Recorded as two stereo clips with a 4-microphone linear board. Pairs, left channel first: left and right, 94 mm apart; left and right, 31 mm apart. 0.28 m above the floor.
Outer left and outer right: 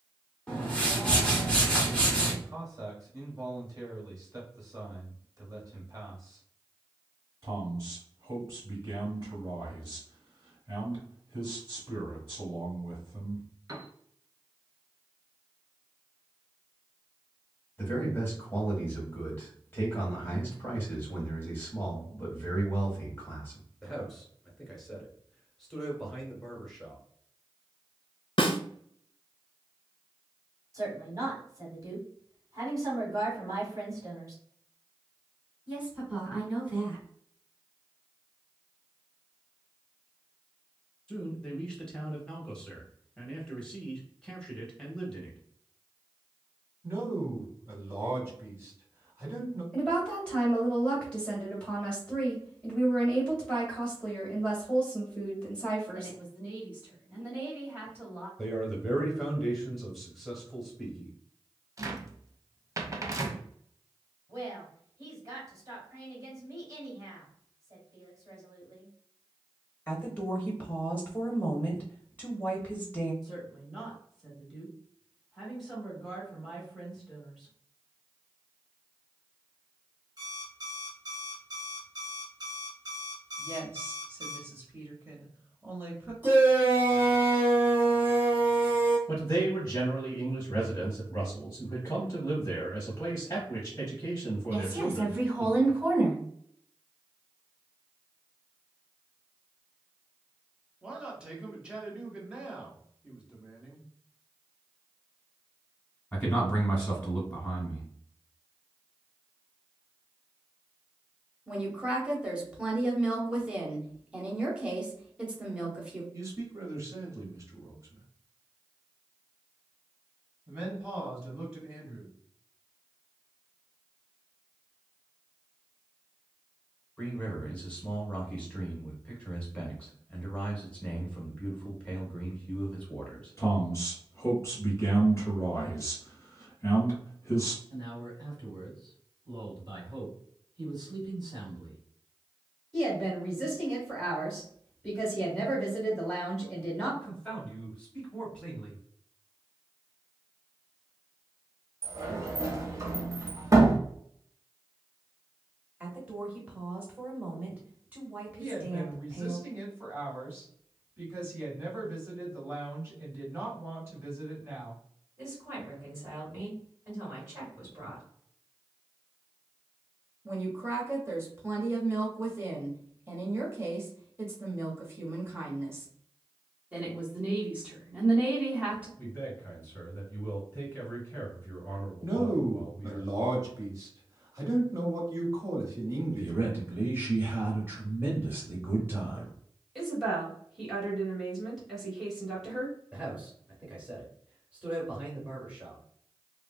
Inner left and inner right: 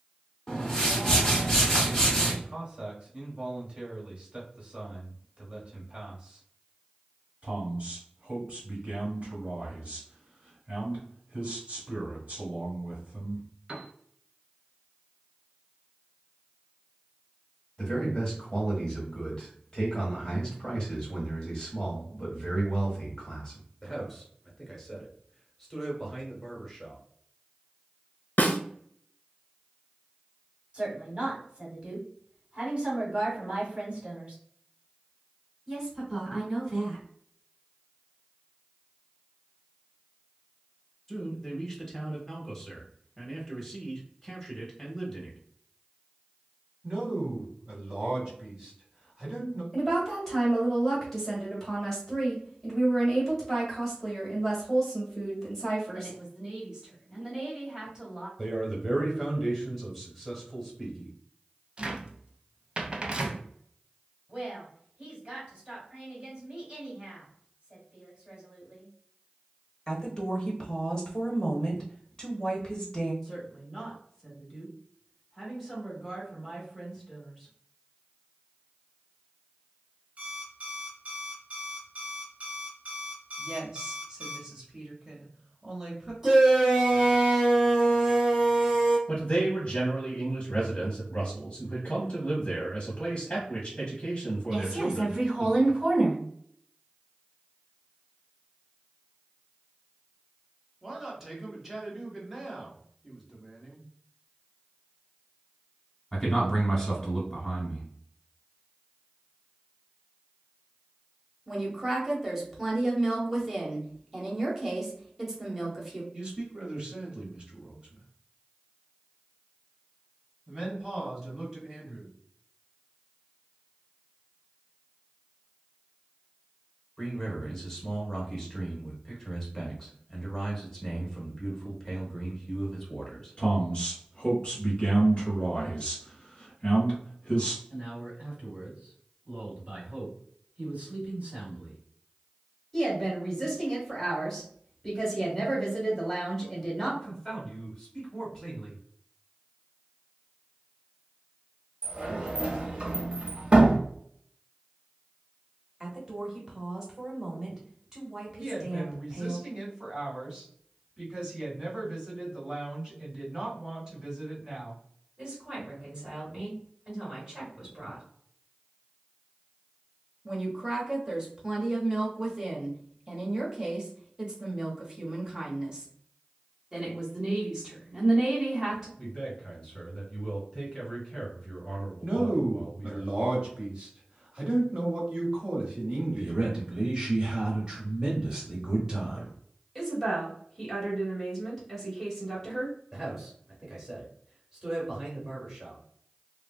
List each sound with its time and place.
0.5 s a whoosh: 10° left (ahead or behind), 1.3 m
2.5 s a man speaking: 35° right (ahead or behind), 1.2 m
7.4 s a man speaking: 35° right (ahead or behind), 1.6 m
13.7 s a piano: 40° right (ahead or behind), 0.7 m
17.8 s a man speaking: 25° left (ahead or behind), 1.2 m
23.8 s a man speaking: 5° left (ahead or behind), 1.0 m
28.4 s a snare drum: 75° left (ahead or behind), 0.5 m
30.7 s a woman speaking: 35° right (ahead or behind), 1.6 m
35.7 s a woman speaking: 10° right (ahead or behind), 1.5 m
41.1 s a man speaking: 10° left (ahead or behind), 1.1 m
46.8 s a man speaking: 25° right (ahead or behind), 1.8 m
49.7 s a woman speaking: 10° left (ahead or behind), 1.6 m
55.9 s a woman speaking: 20° right (ahead or behind), 1.8 m
58.4 s a man speaking: centre (ahead or behind), 1.2 m
61.8 s a cupboard door: 35° right (ahead or behind), 0.5 m
64.3 s a woman speaking: 35° right (ahead or behind), 1.8 m
69.9 s a woman speaking: 20° left (ahead or behind), 1.0 m
73.2 s a woman speaking: centre (ahead or behind), 1.7 m
80.2 s an alarm clock: 45° right (ahead or behind), 1.1 m
83.4 s a woman speaking: 20° right (ahead or behind), 1.0 m
86.2 s a shout: 20° right (ahead or behind), 1.3 m
89.1 s a man speaking: 30° left (ahead or behind), 1.2 m
94.5 s a woman speaking: 20° right (ahead or behind), 2.0 m
100.8 s a man speaking: 10° right (ahead or behind), 0.9 m
106.1 s a man speaking: 20° left (ahead or behind), 1.1 m
111.5 s a woman speaking: 10° right (ahead or behind), 0.9 m
116.1 s a man speaking: 30° right (ahead or behind), 1.0 m
120.5 s a man speaking: 15° right (ahead or behind), 2.0 m
127.0 s a man speaking: 15° left (ahead or behind), 1.1 m
133.4 s a man speaking: 30° left (ahead or behind), 1.4 m
137.7 s a man speaking: 50° right (ahead or behind), 1.6 m
142.7 s a woman speaking: 10° left (ahead or behind), 1.4 m
147.0 s a man speaking: 10° left (ahead or behind), 1.6 m
151.8 s a sliding door: 35° right (ahead or behind), 0.8 m
155.8 s a woman speaking: 15° right (ahead or behind), 1.2 m
158.4 s a woman speaking: 25° right (ahead or behind), 1.8 m
165.2 s a woman speaking: 15° right (ahead or behind), 1.9 m
170.2 s a woman speaking: 25° right (ahead or behind), 1.0 m
176.7 s a woman speaking: 15° right (ahead or behind), 1.1 m
179.0 s a man speaking: 20° left (ahead or behind), 2.0 m
182.0 s a man speaking: 35° right (ahead or behind), 1.2 m
186.2 s a man speaking: 20° right (ahead or behind), 1.1 m
189.8 s a woman speaking: centre (ahead or behind), 1.3 m
192.9 s a man speaking: 10° right (ahead or behind), 1.1 m